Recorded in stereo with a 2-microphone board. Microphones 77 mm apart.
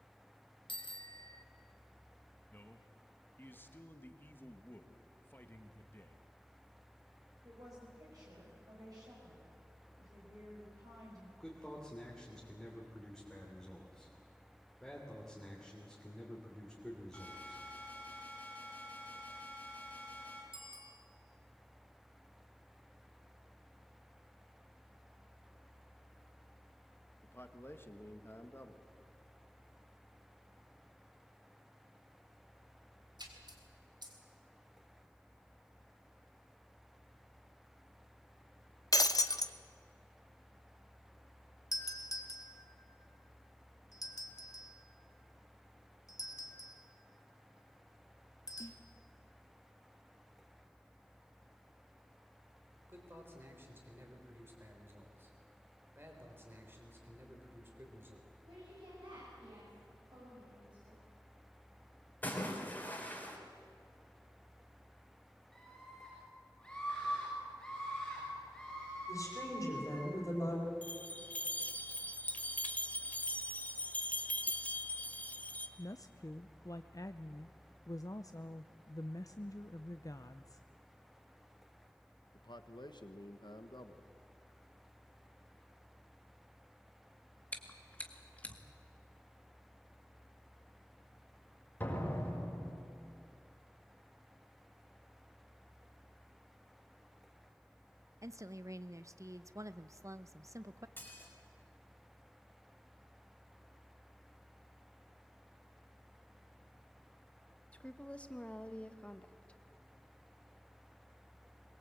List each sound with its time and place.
0.7 s a bicycle bell: 85° left, 2 m
2.5 s a man speaking: 25° left (ahead or behind), 1.4 m
7.4 s a woman speaking: 50° right (ahead or behind), 5 m
11.4 s a man speaking: 5° left (ahead or behind), 3 m
17.1 s an alarm: 20° left (ahead or behind), 6 m
20.5 s a bicycle bell: 80° right, 4 m
27.2 s a man speaking: 30° left (ahead or behind), 1.4 m
33.2 s a splash: 65° right (ahead or behind), 3.5 m
38.9 s breaking glass: 50° left (ahead or behind), 0.9 m
41.7 s a doorbell: 45° left (ahead or behind), 1.6 m
48.6 s a snare drum: 30° left (ahead or behind), 1.9 m
52.9 s a man speaking: 30° right (ahead or behind), 4 m
58.5 s a woman speaking: 80° right, 8.5 m
62.2 s a splash: 20° left (ahead or behind), 3.5 m
65.5 s a scream: 10° left (ahead or behind), 6 m
69.1 s a woman speaking: 40° left (ahead or behind), 4 m
70.8 s a bell: 20° left (ahead or behind), 1.3 m
75.8 s a woman speaking: 45° left (ahead or behind), 0.6 m
82.3 s a man speaking: 65° left (ahead or behind), 1.3 m
87.5 s chewing: 15° left (ahead or behind), 1.7 m
91.8 s a door slam: 25° left (ahead or behind), 4.5 m
98.2 s a woman speaking: 40° right (ahead or behind), 0.7 m
101.0 s dishes clattering: 25° left (ahead or behind), 4 m
107.7 s a woman speaking: 15° left (ahead or behind), 1.0 m